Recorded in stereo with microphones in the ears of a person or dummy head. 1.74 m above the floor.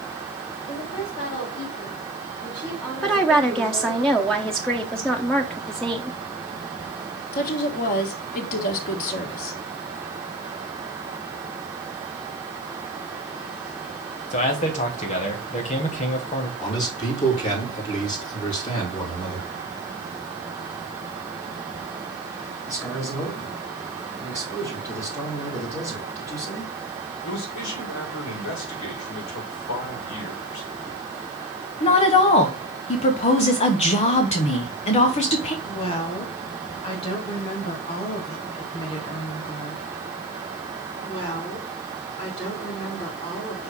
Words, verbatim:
But I rather guess I know why his grave was not marked with his name. Such as it was, it did us good service. So as they talked together, there came a king of Cornwall. Honest people can at least understand one another. The scar is open. An exposure to the strong light of the desert, did you say? It was issued after an investigation that took five years. Not at all. He proposes a job to me and offers to pay. Well, I don't remember all of it, admitted Ermengarde. Well, I don't remember all of it.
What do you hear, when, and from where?
0.7 s a woman speaking: 45° left (ahead or behind), 3 m; by 4.0 s centre (ahead or behind), 3 m
3.0 s a woman speaking: 5° left (ahead or behind), 0.8 m
7.3 s a woman speaking: 45° left (ahead or behind), 1.5 m
14.3 s a man speaking: 35° left (ahead or behind), 1.5 m
16.6 s a man speaking: 30° left (ahead or behind), 3.5 m
22.7 s a man speaking: 15° left (ahead or behind), 4.5 m
27.2 s a man speaking: 75° left (ahead or behind), 2.5 m
31.8 s a woman speaking: 35° left (ahead or behind), 1.0 m
35.6 s a woman speaking: 25° left (ahead or behind), 1.3 m
41.0 s a woman speaking: 25° left (ahead or behind), 4 m